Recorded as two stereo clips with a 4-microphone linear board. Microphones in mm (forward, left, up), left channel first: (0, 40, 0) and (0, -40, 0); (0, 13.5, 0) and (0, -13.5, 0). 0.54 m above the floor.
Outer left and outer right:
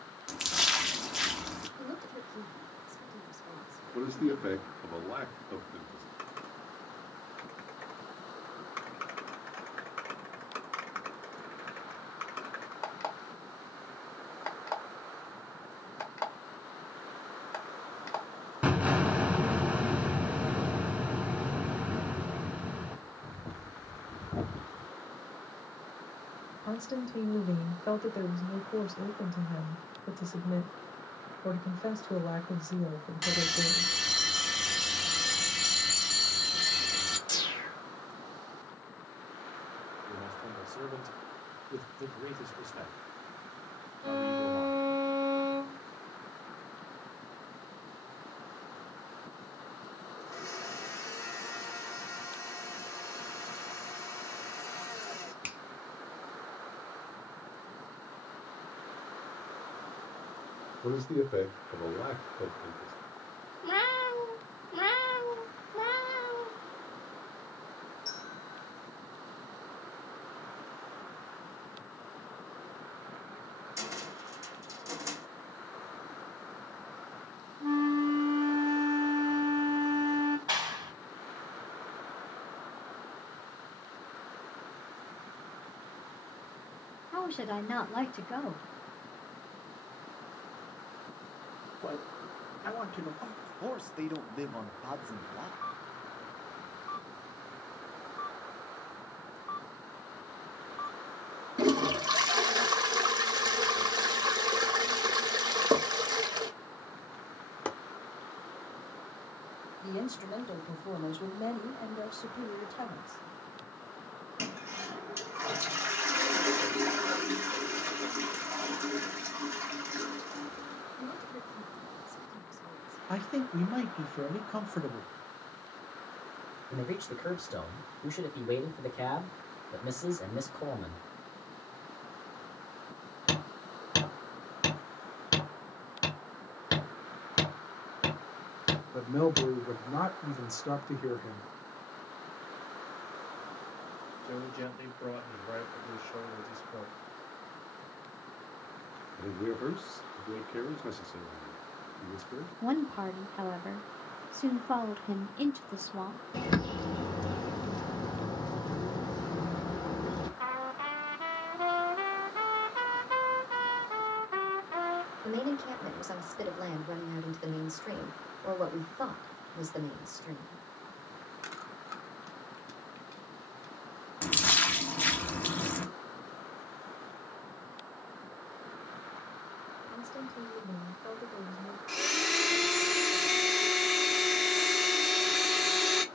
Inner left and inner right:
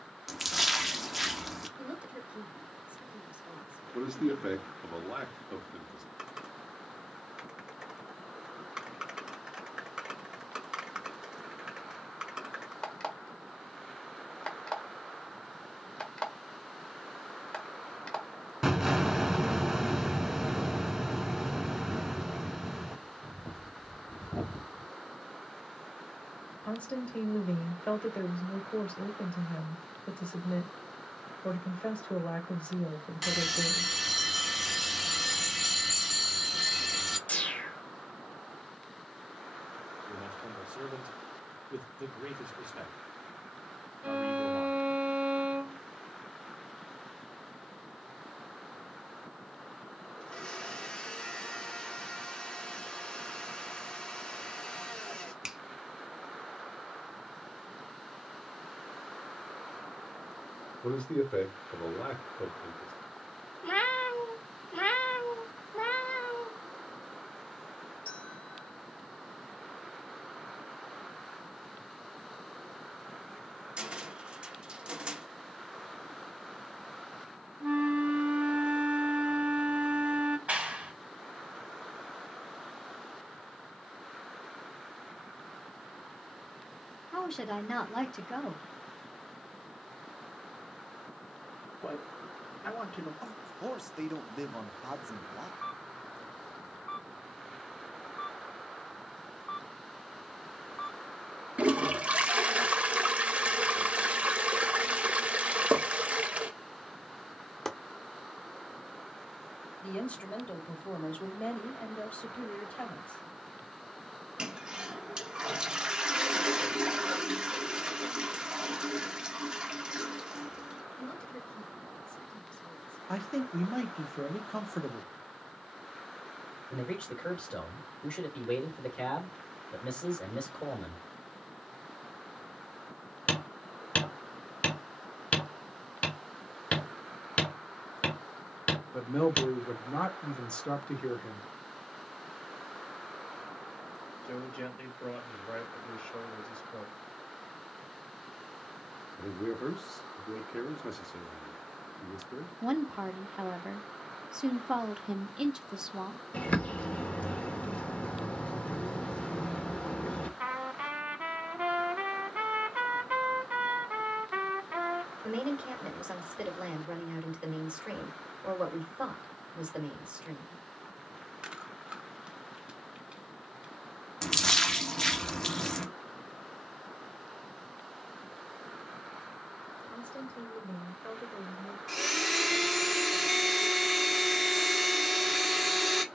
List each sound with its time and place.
0.3 s a splash: 5° right (ahead or behind), 0.9 m
1.8 s a woman speaking: 55° right (ahead or behind), 1.5 m
3.9 s a man speaking: 25° right (ahead or behind), 1.2 m
6.2 s typing on a keyboard: 25° right (ahead or behind), 1.6 m
12.8 s an alarm clock: 40° left (ahead or behind), 1.2 m
18.6 s an explosion: 20° right (ahead or behind), 0.9 m
23.0 s breathing: 35° left (ahead or behind), 1.0 m
26.6 s a woman speaking: 60° left (ahead or behind), 1.5 m
33.2 s a bell: 5° right (ahead or behind), 0.6 m
37.3 s a whoosh: 70° left (ahead or behind), 1.5 m
40.1 s a man speaking: 55° right (ahead or behind), 1.2 m
44.0 s a violin: 65° right (ahead or behind), 0.6 m
50.2 s a blender: 40° left (ahead or behind), 1.3 m
55.4 s a finger snap: 20° right (ahead or behind), 0.7 m
60.8 s a man speaking: 55° left (ahead or behind), 1.3 m
63.6 s a cat meowing: 60° left (ahead or behind), 0.6 m
68.0 s a bell: 70° left (ahead or behind), 1.5 m
73.8 s a cupboard door: 40° right (ahead or behind), 1.0 m
77.6 s a flute: 60° right (ahead or behind), 1.0 m
80.5 s a clap: 65° right (ahead or behind), 1.4 m
87.1 s a woman speaking: 20° left (ahead or behind), 0.9 m
91.8 s a man speaking: 35° left (ahead or behind), 1.1 m
93.2 s a man speaking: 15° right (ahead or behind), 0.7 m
95.6 s a camera shutter: 40° left (ahead or behind), 0.9 m
101.6 s a toilet flushing: 60° right (ahead or behind), 0.6 m
107.7 s chopping: 15° left (ahead or behind), 0.8 m
109.8 s a woman speaking: 65° left (ahead or behind), 2 m
114.4 s a toilet flushing: 30° right (ahead or behind), 0.8 m
121.0 s a woman speaking: 40° left (ahead or behind), 2 m
123.1 s a man speaking: 5° left (ahead or behind), 0.8 m
126.7 s a man speaking: 40° left (ahead or behind), 2.5 m
133.3 s hammering: 55° left (ahead or behind), 2 m
138.9 s a man speaking: 45° left (ahead or behind), 1.1 m
144.2 s a man speaking: 45° left (ahead or behind), 2 m
149.2 s a man speaking: 5° left (ahead or behind), 0.7 m
152.6 s a woman speaking: 30° right (ahead or behind), 0.8 m
156.3 s a bird: 65° left (ahead or behind), 0.8 m
160.4 s a trumpet: 75° right (ahead or behind), 1.0 m
165.2 s a woman speaking: 55° right (ahead or behind), 1.7 m
171.4 s chewing: 40° right (ahead or behind), 1.0 m
174.2 s a splash: 25° left (ahead or behind), 0.8 m
179.9 s a woman speaking: 60° left (ahead or behind), 2 m
181.9 s a blender: centre (ahead or behind), 0.9 m